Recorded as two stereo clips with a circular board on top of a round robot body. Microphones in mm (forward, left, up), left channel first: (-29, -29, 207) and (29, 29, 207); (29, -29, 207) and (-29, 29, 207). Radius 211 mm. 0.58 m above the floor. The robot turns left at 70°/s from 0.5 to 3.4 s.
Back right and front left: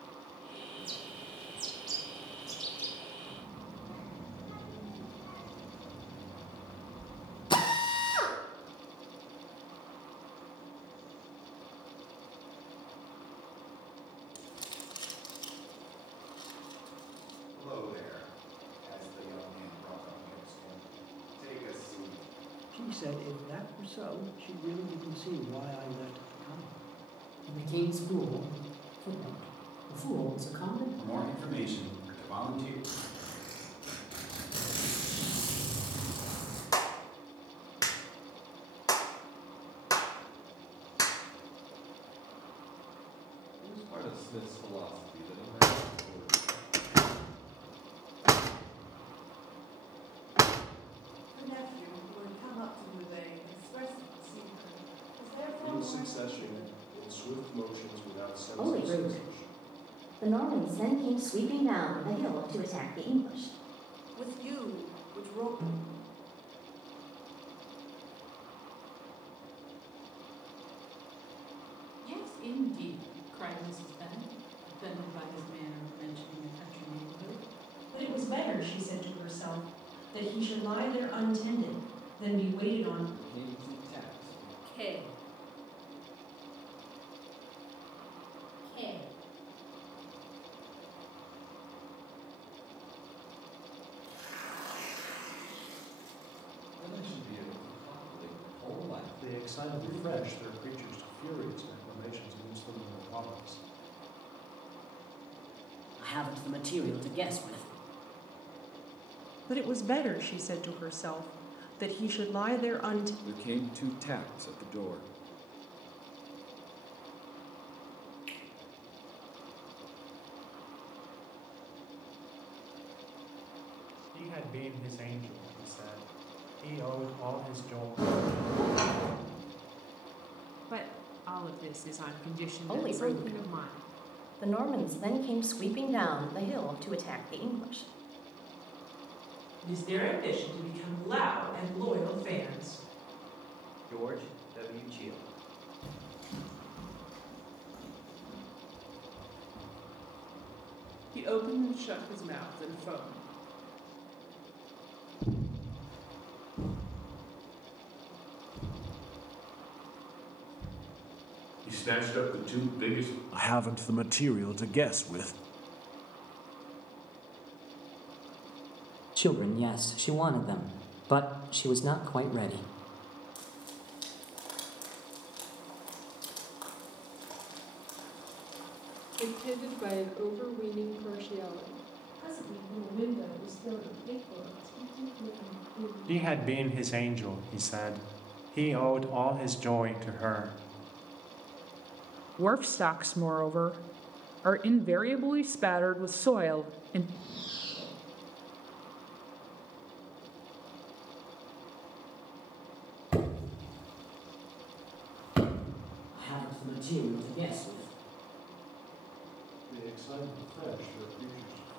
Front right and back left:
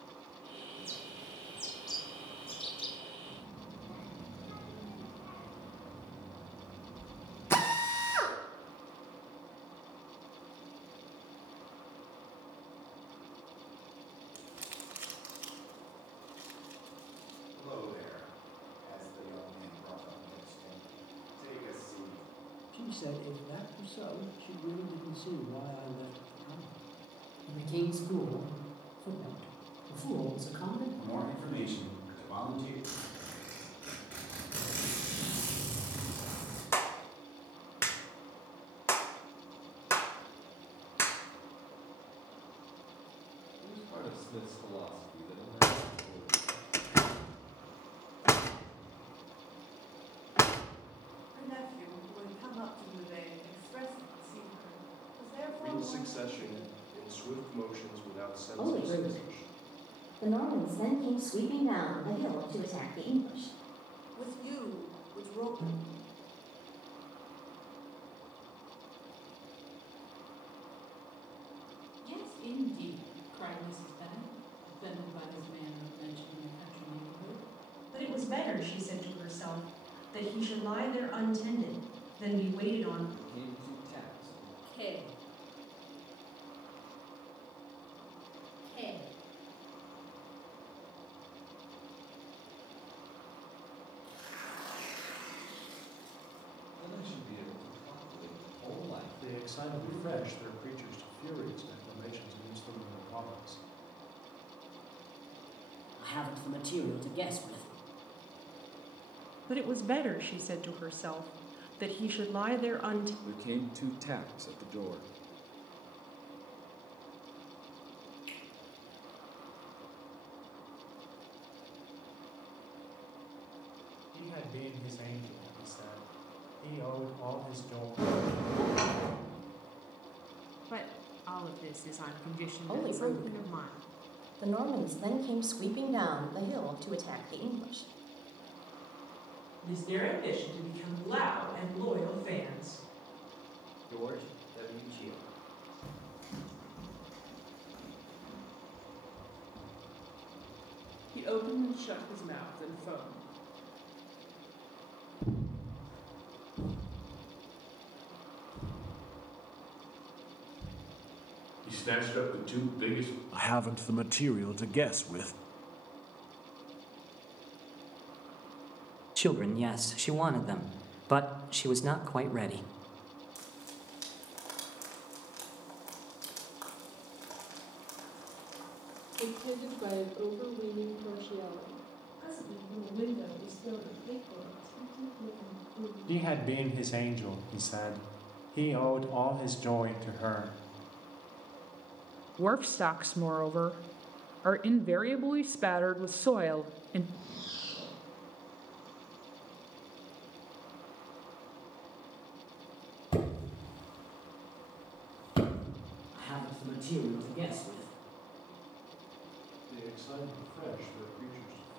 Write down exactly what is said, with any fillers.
Hello there, as the young man brought up next to him. Take a seat. She said if that was so, she really didn't see why I left the town. In the King's Fool, footnote, the fool is a common... For more information, to volunteer. There's part of Smith's philosophy that emerges. In succession, in swift motions without sense of sensation. The Normans then came sweeping down the hill to attack the English. With you, which wrote them. Yes, indeed, cried Missus Bennet, offended by his manner of mentioning the country neighborhood. But it was better, she said to herself, that he should lie there untended than be waited on. Came to tax. K. K. Then I should be able to populate the whole life. They excite and refresh their creatures to furious acclamations against them in their province. I haven't the material to guess with. But it was better, she said to herself, that he should lie there unt- There came two taps at the door. He had been his angel, he said. He owed all his joy. But all of this is on condition that it's something of mine. The Normans then came sweeping down the hill to attack the English. It is their ambition to become loud and loyal fans. George W. Cheal. He opened and shut his mouth and foamed. He snatched up the two biggest... I haven't the material to guess with. Children, yes, she wanted them, but she was not quite ready. Intended by an overweening partiality. Presently, from the window was still a faithful, He had been his angel, he said. He owed all his joy to her. Wharf stocks, moreover, are invariably spattered with soil and material to guess with. They excite and refresh their creatures to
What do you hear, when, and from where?
0.8 s a bird: 75° left, 1.2 m; by 3.0 s 75° right, 1.2 m
3.2 s a child speaking: 75° right, 3 m; by 8.3 s 85° right, 3 m
7.5 s a drill: 110° right, 1.3 m
14.3 s crumpling: 155° right, 1.6 m
17.6 s a man speaking: 55° right, 6 m
22.7 s a man speaking: 30° right, 1.2 m
27.5 s a man speaking: 85° right, 2.5 m
31.0 s a man speaking: 45° right, 5.5 m
32.8 s a zipper: 115° right, 3 m
36.7 s a clap: 100° right, 1.2 m
43.6 s a man speaking: 55° right, 1.8 m
45.6 s a door slam: 5° left, 0.7 m
51.4 s a woman speaking: 120° right, 4 m
55.6 s a man speaking: 125° right, 2 m
58.6 s a woman speaking: 40° right, 2 m
64.2 s a woman speaking: 25° right, 1.9 m
65.6 s a snare drum: 25° right, 3.5 m
72.0 s a woman speaking: 50° right, 3 m
77.9 s a woman speaking: 100° right, 4.5 m
83.1 s a man speaking: 90° right, 1.8 m
84.7 s a woman speaking: 50° right, 2 m
88.6 s a woman speaking: 120° right, 3 m
94.0 s tearing paper: 80° right, 2.5 m
96.8 s a man speaking: 65° right, 4.5 m
99.2 s a man speaking: 85° right, 2 m
106.0 s a man speaking: 55° right, 1.9 m
109.5 s a woman speaking: 170° right, 1.1 m
113.2 s a man speaking: 175° left, 1.0 m
118.3 s a finger snap: 60° right, 2.5 m
124.1 s a man speaking: 25° right, 1.8 m
128.0 s a bell: 90° right, 3.5 m
130.7 s a woman speaking: 5° left, 1.5 m
132.7 s a woman speaking: 155° left, 1.2 m
139.6 s a woman speaking: 45° right, 5.5 m
143.9 s a man speaking: 35° right, 2.5 m
145.8 s footsteps: 125° right, 1.9 m; by 148.4 s 80° right, 3.5 m
148.7 s footsteps: 95° right, 5.5 m; by 151.0 s 100° right, 4 m
151.2 s a woman speaking: 10° right, 2 m
155.2 s breathing: 90° right, 0.9 m
161.7 s a man speaking: 75° right, 2.5 m
163.3 s a man speaking: 90° right, 0.6 m
169.2 s a man speaking: 135° right, 0.8 m
173.3 s frying: 105° right, 1.8 m
179.2 s a woman speaking: 130° left, 1.2 m
182.2 s a woman speaking: 25° right, 4.5 m
186.1 s a man speaking: 35° right, 1.2 m
192.4 s a woman speaking: 85° left, 0.6 m
197.1 s a squeak: 105° right, 2 m
203.1 s hammering: 30° right, 4 m
206.1 s a man speaking: 130° right, 2 m
209.7 s a man speaking: 90° right, 5.5 m